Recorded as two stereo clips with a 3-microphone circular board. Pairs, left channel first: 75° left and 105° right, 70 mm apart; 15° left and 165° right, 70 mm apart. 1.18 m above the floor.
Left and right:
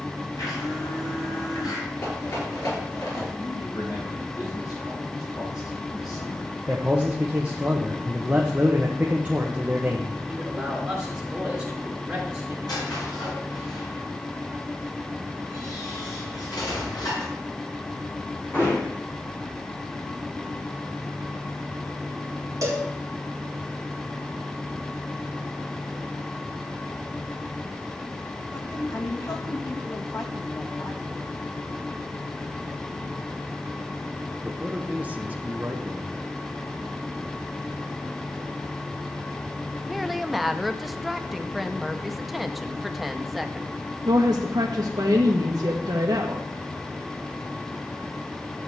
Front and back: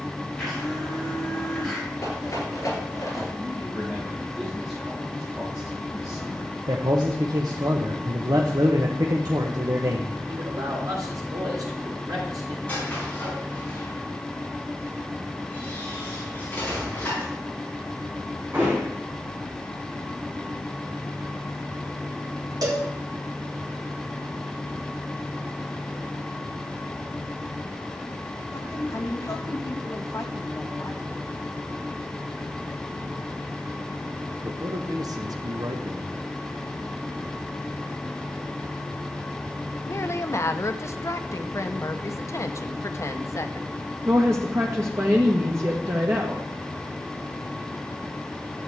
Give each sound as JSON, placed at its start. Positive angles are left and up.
{"t": 0.4, "sound": "a blender", "azimuth_deg": 95, "distance_m": 5.5}
{"t": 2.0, "sound": "a rattle", "azimuth_deg": 50, "distance_m": 5.0}
{"t": 3.4, "sound": "a man speaking", "azimuth_deg": 90, "distance_m": 5.5}
{"t": 6.7, "sound": "a man speaking", "azimuth_deg": -170, "distance_m": 0.9}
{"t": 10.3, "sound": "a man speaking", "azimuth_deg": 170, "distance_m": 3.5}
{"t": 12.7, "sound": "a squeak", "azimuth_deg": 80, "distance_m": 4.0}
{"t": 18.5, "sound": "hammering", "azimuth_deg": 135, "distance_m": 5.5}
{"t": 22.6, "sound": "a cowbell", "azimuth_deg": -140, "distance_m": 1.8}
{"t": 28.5, "sound": "a woman speaking", "azimuth_deg": 50, "distance_m": 1.8}
{"t": 34.4, "sound": "a man speaking", "azimuth_deg": -170, "distance_m": 1.0}
{"t": 39.9, "sound": "a woman speaking", "azimuth_deg": -15, "distance_m": 0.7}
{"t": 44.0, "sound": "a woman speaking", "azimuth_deg": -120, "distance_m": 1.0}